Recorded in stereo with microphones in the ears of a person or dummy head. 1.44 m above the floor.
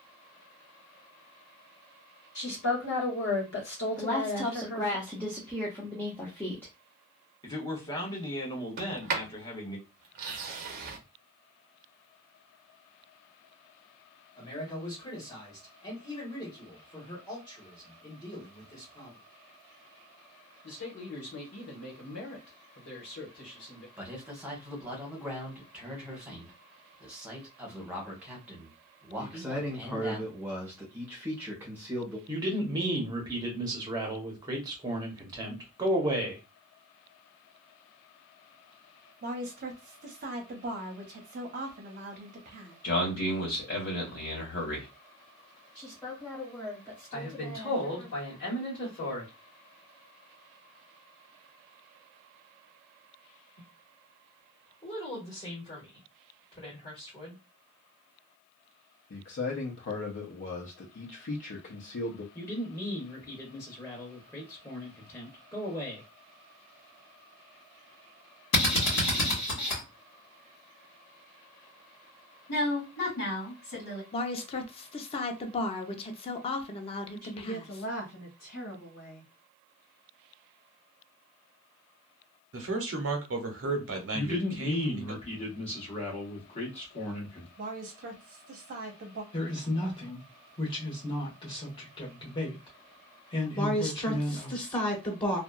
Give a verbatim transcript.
She spoke not a word, but stole to bed. The last tufts of grass had disappeared from beneath our feet. If it were found in the animal den after having the... America was criticized and even ridiculed for her altruism in dealing with this problem. The state leaders may even make a merit of their surreptitious invention. But if the sight of the blood on the ground turned her faint, the sight of the robber captain walking... The exciting part of it was that each feature concealed the... You didn't mean, repeated Missus Rattle with great scorn and contempt. Go away. Marius thrust aside the bar which had so often allowed him to pass. John Dean was evidently in a hurry. She spoke not a word, but stood I have been told by an eminent authority. A little of the same for me, put in Hurstwood. The exciting part of it was that each feature concealed the... You didn't mean, repeated Missus Rattle with great scorn and contempt. Go away. No, not now, said Lily. Marius thrust aside the bar which had so often allowed him to pass. She began to laugh in a terrible way. The first remark overheard by Langdon came, repeated Missus Rattle with great scorn and contempt. Marius thrust aside the bar. There is nothing which is not the subject of debate, and Marius thrust aside the bar.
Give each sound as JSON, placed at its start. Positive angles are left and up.
{"t": 2.4, "sound": "a woman speaking", "side_deg": 65, "distance_m": 1.2}
{"t": 4.0, "sound": "a woman speaking", "side_deg": 10, "distance_m": 0.6}
{"t": 7.4, "sound": "a man speaking", "side_deg": 20, "distance_m": 1.1}
{"t": 8.8, "sound": "a sliding door", "side_deg": -60, "distance_m": 0.8}
{"t": 14.4, "sound": "a man speaking", "side_deg": 20, "distance_m": 1.3}
{"t": 20.6, "sound": "a man speaking", "side_deg": 70, "distance_m": 1.3}
{"t": 24.0, "sound": "a man speaking", "side_deg": -10, "distance_m": 1.1}
{"t": 29.2, "sound": "a man speaking", "side_deg": -10, "distance_m": 1.2}
{"t": 32.3, "sound": "a man speaking", "side_deg": -20, "distance_m": 0.8}
{"t": 39.2, "sound": "a woman speaking", "side_deg": -55, "distance_m": 0.7}
{"t": 42.8, "sound": "a man speaking", "side_deg": 55, "distance_m": 1.7}
{"t": 45.8, "sound": "a woman speaking", "side_deg": 5, "distance_m": 1.6}
{"t": 47.1, "sound": "a man speaking", "side_deg": 45, "distance_m": 1.4}
{"t": 53.6, "sound": "a woman speaking", "side_deg": 25, "distance_m": 1.5}
{"t": 59.1, "sound": "a man speaking", "side_deg": 65, "distance_m": 0.6}
{"t": 62.4, "sound": "a man speaking", "side_deg": 15, "distance_m": 0.7}
{"t": 68.5, "sound": "a drill", "side_deg": 65, "distance_m": 1.6}
{"t": 72.5, "sound": "a woman speaking", "side_deg": 55, "distance_m": 1.9}
{"t": 74.1, "sound": "a woman speaking", "side_deg": 30, "distance_m": 0.6}
{"t": 77.2, "sound": "a woman speaking", "side_deg": 65, "distance_m": 1.4}
{"t": 82.5, "sound": "a man speaking", "side_deg": -65, "distance_m": 0.8}
{"t": 84.1, "sound": "a man speaking", "side_deg": 35, "distance_m": 1.2}
{"t": 87.6, "sound": "a woman speaking", "side_deg": -50, "distance_m": 0.8}
{"t": 89.3, "sound": "a man speaking", "side_deg": 25, "distance_m": 1.1}
{"t": 93.5, "sound": "a woman speaking", "side_deg": 20, "distance_m": 1.1}